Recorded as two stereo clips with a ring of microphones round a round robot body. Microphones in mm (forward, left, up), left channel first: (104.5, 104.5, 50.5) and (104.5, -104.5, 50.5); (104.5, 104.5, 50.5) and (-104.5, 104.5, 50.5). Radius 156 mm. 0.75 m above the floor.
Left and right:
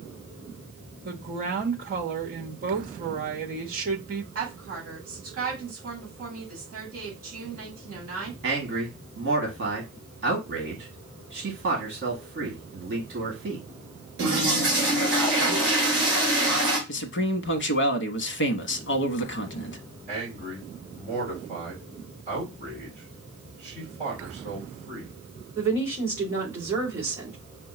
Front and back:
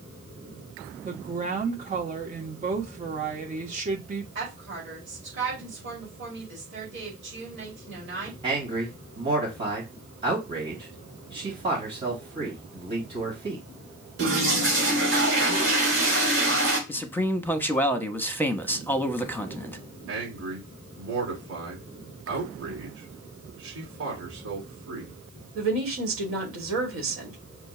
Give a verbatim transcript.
The ground color in both varieties should be F. Carter, subscribed and sworn before me this third day of June, nineteen oh nine. Angry, mortified, outraged, she fought herself free and leaped to her feet. His supreme punctuality was famous all over the continent. Angry, mortified, outraged, she fought herself free. The Venetians did not deserve his sentence.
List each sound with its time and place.
1.1 s a woman speaking: 130° right, 1.1 m
4.3 s a woman speaking: 145° right, 2.5 m
8.4 s a man speaking: 135° right, 2 m
14.2 s a toilet flushing: 140° right, 3.5 m
16.9 s a man speaking: 80° left, 1.0 m
20.1 s a man speaking: 150° right, 2.5 m
25.6 s a woman speaking: 170° right, 2.5 m